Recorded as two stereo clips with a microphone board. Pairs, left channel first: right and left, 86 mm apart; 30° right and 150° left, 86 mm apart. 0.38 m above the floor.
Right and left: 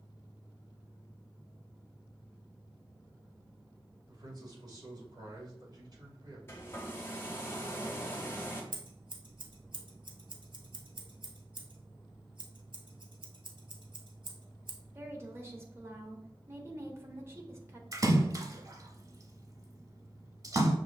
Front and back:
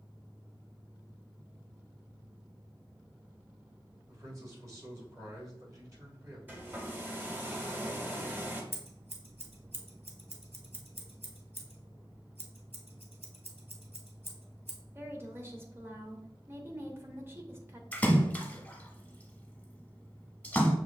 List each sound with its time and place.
4.1 s a man speaking: 105° left, 1.8 m
6.5 s a hair dryer: 145° right, 1.0 m
8.7 s scissors: 80° left, 1.2 m
14.9 s a woman speaking: 120° left, 0.9 m
17.9 s a splash: 45° left, 0.7 m